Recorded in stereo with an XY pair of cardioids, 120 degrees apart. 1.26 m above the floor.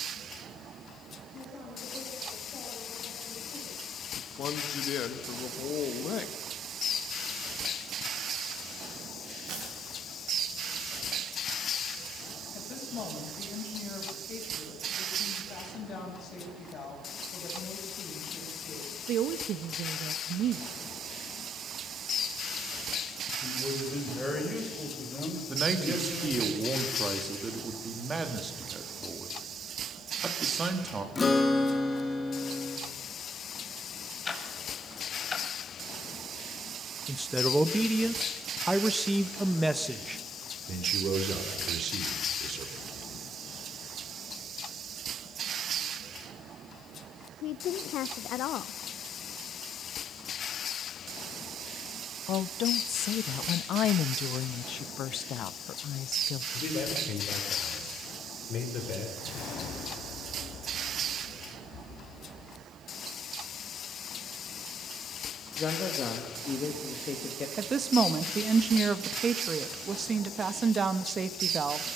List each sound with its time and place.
1.3 s a woman speaking: 40° left, 6.5 m
4.2 s a man speaking: 60° left, 1.9 m
9.5 s footsteps: 55° right, 8.5 m
12.6 s a woman speaking: 55° left, 7.5 m
19.1 s a woman speaking: 65° right, 1.0 m
23.4 s a man speaking: 5° left, 5 m
25.5 s a man speaking: 25° right, 3 m
31.1 s a guitar: 25° left, 2.5 m
34.2 s ticking: 25° left, 3 m
37.1 s a man speaking: 5° right, 1.0 m
40.7 s a man speaking: 45° right, 3 m
47.4 s a woman speaking: 70° left, 0.6 m
52.3 s a woman speaking: 60° left, 0.5 m
56.5 s a man speaking: 60° left, 5.5 m
59.2 s a whoosh: 60° left, 4 m
65.6 s a man speaking: 40° left, 2.5 m
67.6 s a woman speaking: 30° right, 1.4 m